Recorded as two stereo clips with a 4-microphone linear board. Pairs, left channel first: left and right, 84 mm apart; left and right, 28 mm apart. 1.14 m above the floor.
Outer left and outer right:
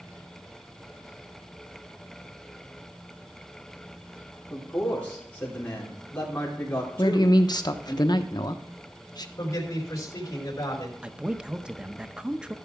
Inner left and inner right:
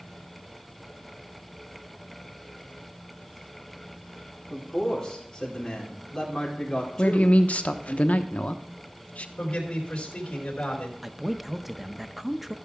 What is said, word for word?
Of course, said the man. That might be got Where true. do you mean stop for the night, Noah? Forgive me for speaking about it. I point out to them that contract.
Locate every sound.
4.5 s a man speaking: 20° left (ahead or behind), 4 m
7.0 s a man speaking: 60° left (ahead or behind), 1.0 m
9.4 s a man speaking: 40° left (ahead or behind), 4 m
11.0 s a man speaking: 10° right (ahead or behind), 0.8 m